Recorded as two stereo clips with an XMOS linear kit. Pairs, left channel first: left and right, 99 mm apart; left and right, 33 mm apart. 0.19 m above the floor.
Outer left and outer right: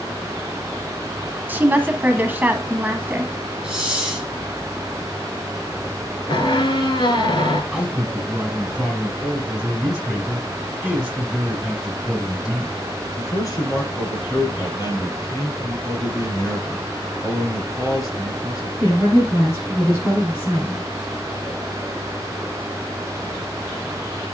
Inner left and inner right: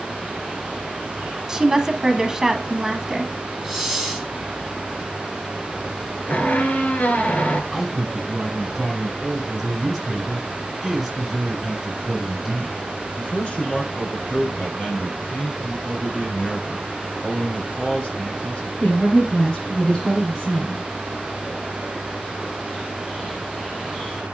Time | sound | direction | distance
1.5 | a woman speaking | 20° right (ahead or behind) | 1.1 m
3.6 | a hiss | 10° right (ahead or behind) | 1.4 m
6.3 | a squeak | 55° left (ahead or behind) | 0.8 m
7.7 | a man speaking | 5° right (ahead or behind) | 1.8 m
13.2 | a man speaking | 40° left (ahead or behind) | 2.5 m
18.8 | a woman speaking | 25° left (ahead or behind) | 1.7 m